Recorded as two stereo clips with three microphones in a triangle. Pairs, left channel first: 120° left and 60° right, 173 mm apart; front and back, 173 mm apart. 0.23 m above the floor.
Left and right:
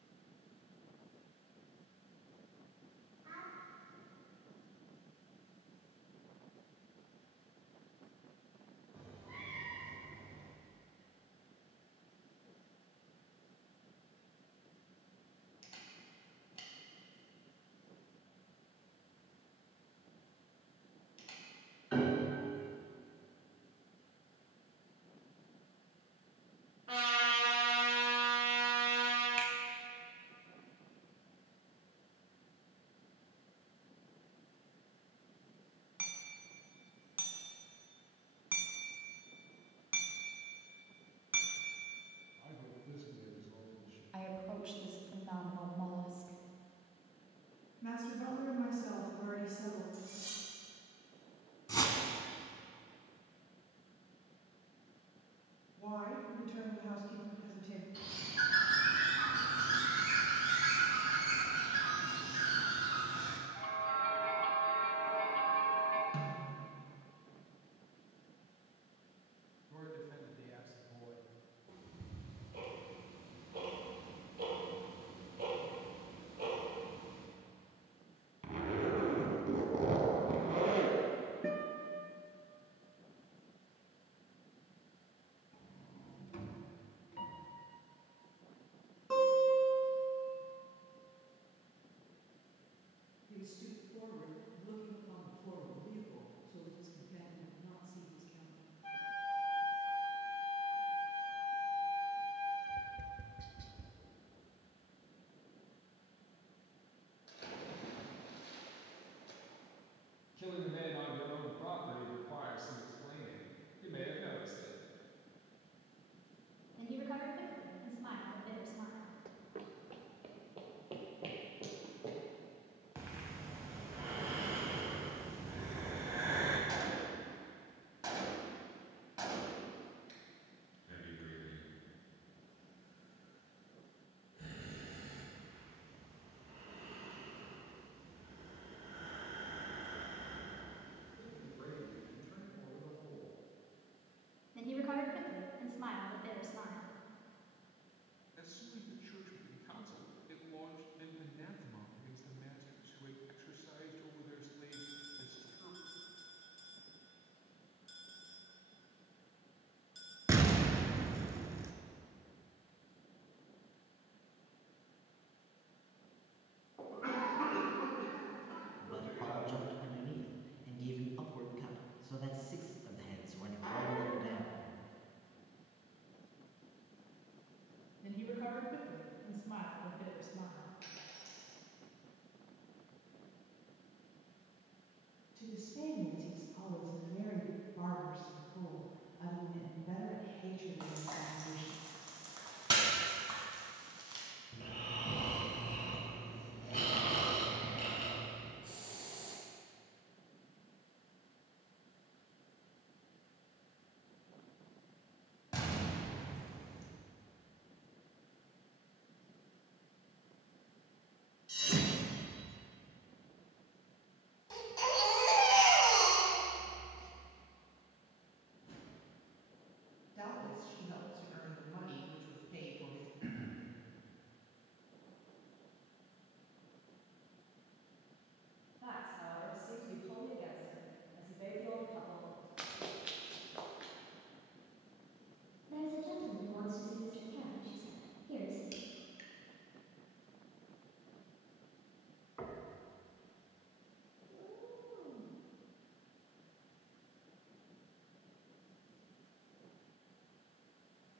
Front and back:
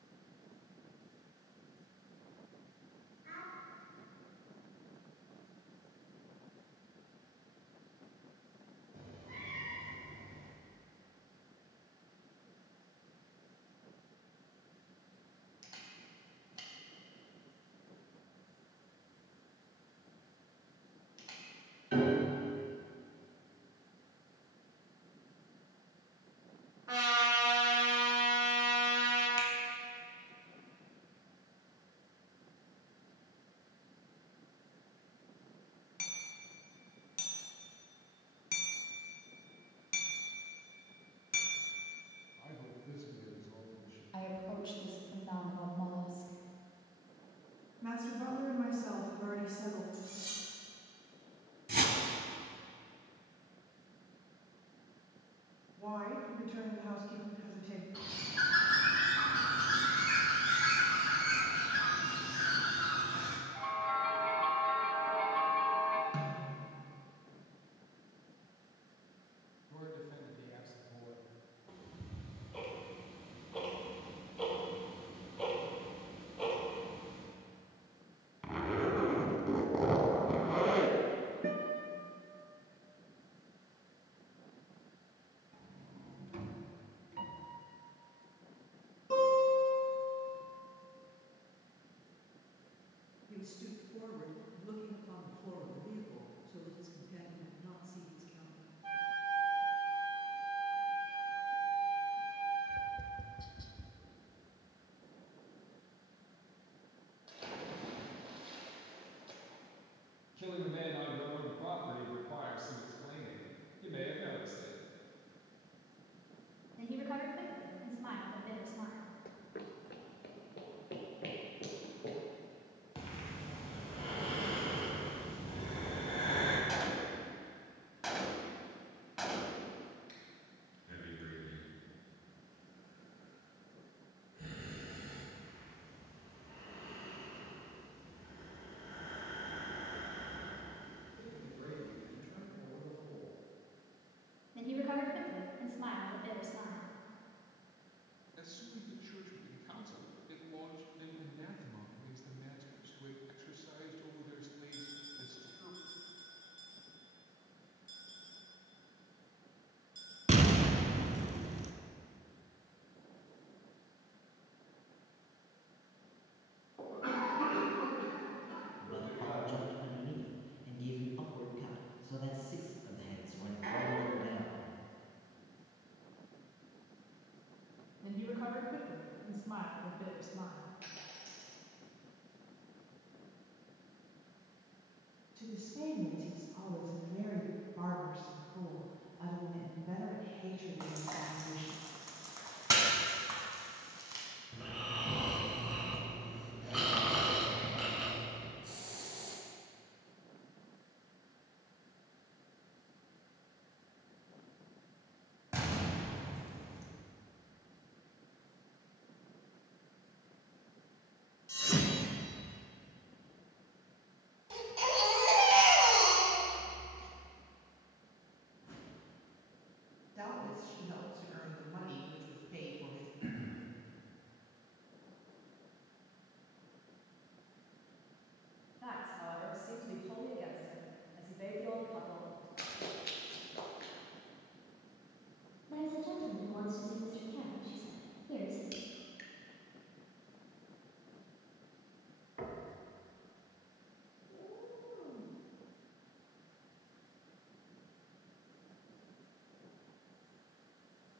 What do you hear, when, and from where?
3.2 s a child speaking: 5° left, 3 m
8.9 s a cat meowing: 140° right, 1.5 m
15.6 s a camera shutter: 140° left, 1.4 m
21.9 s a piano: 160° right, 2.5 m
26.9 s a trumpet: 115° right, 2 m
29.4 s a finger snap: 40° left, 1.2 m
36.0 s hammering: 20° left, 1.0 m
42.4 s a man speaking: 65° right, 1.5 m
44.1 s a woman speaking: 20° left, 1.2 m
47.8 s a woman speaking: 105° left, 1.4 m
49.9 s cutlery clinking: 120° right, 3 m
51.7 s a whoosh: 175° right, 0.8 m
55.8 s a woman speaking: 110° left, 1.4 m
57.9 s a bird: 80° left, 3 m
63.5 s a bell: 95° left, 1.0 m
66.1 s a snare drum: 115° left, 1.5 m
69.7 s a man speaking: 10° left, 1.3 m
71.7 s ticking: 85° right, 1.9 m
78.4 s a zipper: 90° right, 0.9 m
81.4 s a guitar: 150° right, 1.2 m
85.5 s a sliding door: 150° left, 0.8 m
87.2 s a piano: 160° left, 0.7 m
89.1 s a guitar: 30° left, 3 m
93.3 s a woman speaking: 85° left, 2.5 m
98.8 s a flute: 145° left, 1.8 m
102.7 s tapping: 65° right, 0.6 m
107.3 s a splash: 120° left, 1.2 m
110.4 s a man speaking: 165° left, 1.1 m
116.8 s a woman speaking: 105° right, 2.5 m
119.2 s running footsteps: 30° right, 0.6 m; by 122.2 s straight ahead, 3 m
123.0 s breathing: straight ahead, 1.5 m
126.7 s a gunshot: 95° right, 0.8 m
130.1 s breathing: 160° left, 2.5 m
135.3 s breathing: 55° right, 2.0 m
141.2 s a man speaking: straight behind, 2.5 m
144.6 s a woman speaking: 145° right, 1.8 m
148.4 s a man speaking: 170° left, 1.0 m
154.7 s a bell: 30° left, 2.0 m
160.3 s an explosion: 130° right, 0.6 m
166.8 s a cough: 50° left, 1.7 m
168.8 s a man speaking: 30° left, 1.7 m
173.6 s a squeak: 175° left, 0.5 m
178.0 s a woman speaking: 120° left, 1.8 m
180.8 s a dropped coin: 100° left, 2 m
185.3 s a woman speaking: 135° left, 1.7 m
190.8 s frying: 115° right, 1.6 m
194.5 s snoring: 90° left, 1.5 m
198.6 s a hiss: 120° right, 1.5 m
205.5 s an explosion: 135° left, 1.3 m
211.5 s a thud: 75° right, 1.0 m
214.5 s a baby crying: 165° left, 1.0 m
218.6 s a whoosh: 70° left, 2.5 m
220.2 s a woman speaking: 130° left, 1.5 m
223.2 s throat clearing: 120° right, 1.5 m
228.8 s a woman speaking: 95° right, 1.5 m
232.6 s running footsteps: 25° left, 1.8 m
235.7 s a woman speaking: 60° right, 1.6 m
238.7 s a crack: 160° left, 1.2 m
242.4 s knocking: 170° right, 1.2 m
244.3 s a cat meowing: 25° right, 1.8 m